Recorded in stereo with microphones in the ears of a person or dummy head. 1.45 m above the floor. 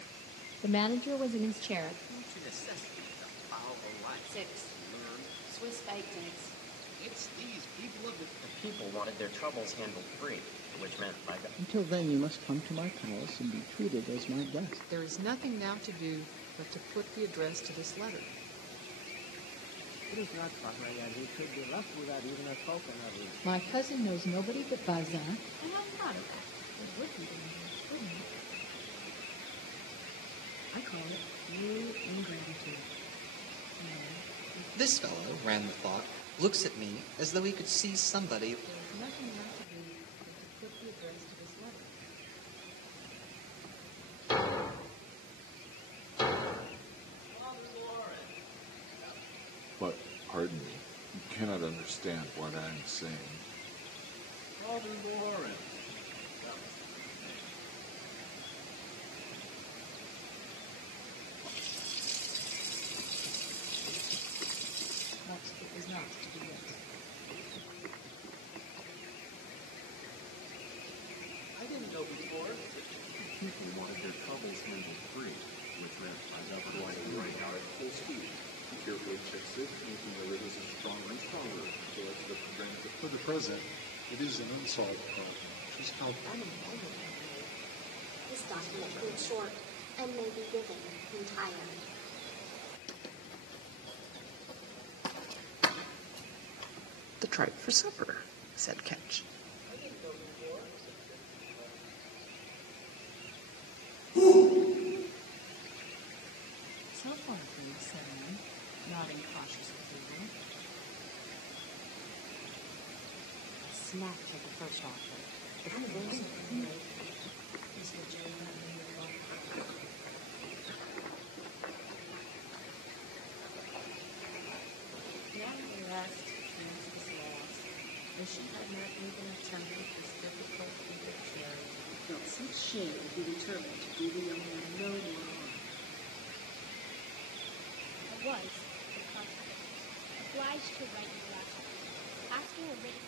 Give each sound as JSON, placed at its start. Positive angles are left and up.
{"t": 0.6, "sound": "a woman speaking", "side_deg": 55, "distance_m": 0.6}
{"t": 2.1, "sound": "a man speaking", "side_deg": 80, "distance_m": 2.5}
{"t": 4.3, "sound": "a woman speaking", "side_deg": -10, "distance_m": 3.0}
{"t": 7.0, "sound": "a man speaking", "side_deg": -45, "distance_m": 2.5}
{"t": 8.3, "sound": "a man speaking", "side_deg": 20, "distance_m": 2.5}
{"t": 11.6, "sound": "a man speaking", "side_deg": -25, "distance_m": 0.5}
{"t": 14.9, "sound": "a woman speaking", "side_deg": -65, "distance_m": 0.7}
{"t": 20.1, "sound": "a man speaking", "side_deg": 45, "distance_m": 0.5}
{"t": 23.4, "sound": "a woman speaking", "side_deg": 30, "distance_m": 1.3}
{"t": 25.6, "sound": "a woman speaking", "side_deg": 65, "distance_m": 1.1}
{"t": 30.7, "sound": "a woman speaking", "side_deg": 65, "distance_m": 1.5}
{"t": 34.8, "sound": "a man speaking", "side_deg": -50, "distance_m": 1.3}
{"t": 38.7, "sound": "a woman speaking", "side_deg": -45, "distance_m": 1.7}
{"t": 44.3, "sound": "a thud", "side_deg": 25, "distance_m": 2.0}
{"t": 47.3, "sound": "a man speaking", "side_deg": 65, "distance_m": 9.0}
{"t": 49.8, "sound": "a man speaking", "side_deg": -5, "distance_m": 0.9}
{"t": 54.6, "sound": "a man speaking", "side_deg": 55, "distance_m": 2.5}
{"t": 61.5, "sound": "a running tap", "side_deg": 10, "distance_m": 2.5}
{"t": 65.2, "sound": "a woman speaking", "side_deg": 35, "distance_m": 2.0}
{"t": 71.6, "sound": "a man speaking", "side_deg": 65, "distance_m": 4.0}
{"t": 73.1, "sound": "a man speaking", "side_deg": 65, "distance_m": 1.4}
{"t": 76.7, "sound": "a man speaking", "side_deg": 50, "distance_m": 4.0}
{"t": 83.0, "sound": "a man speaking", "side_deg": 70, "distance_m": 2.5}
{"t": 86.2, "sound": "a woman speaking", "side_deg": 30, "distance_m": 3.0}
{"t": 88.3, "sound": "a woman speaking", "side_deg": -15, "distance_m": 5.5}
{"t": 92.9, "sound": "writing", "side_deg": 30, "distance_m": 3.5}
{"t": 97.2, "sound": "a woman speaking", "side_deg": -50, "distance_m": 0.7}
{"t": 99.7, "sound": "a man speaking", "side_deg": -20, "distance_m": 6.0}
{"t": 104.2, "sound": "a shout", "side_deg": 70, "distance_m": 2.0}
{"t": 106.9, "sound": "a woman speaking", "side_deg": 50, "distance_m": 1.5}
{"t": 113.6, "sound": "a woman speaking", "side_deg": 15, "distance_m": 1.2}
{"t": 115.7, "sound": "a woman speaking", "side_deg": 65, "distance_m": 7.0}
{"t": 119.2, "sound": "footsteps", "side_deg": 70, "distance_m": 7.0}
{"t": 125.3, "sound": "a woman speaking", "side_deg": 75, "distance_m": 4.0}
{"t": 131.9, "sound": "a woman speaking", "side_deg": 20, "distance_m": 4.5}
{"t": 138.1, "sound": "a woman speaking", "side_deg": -35, "distance_m": 1.2}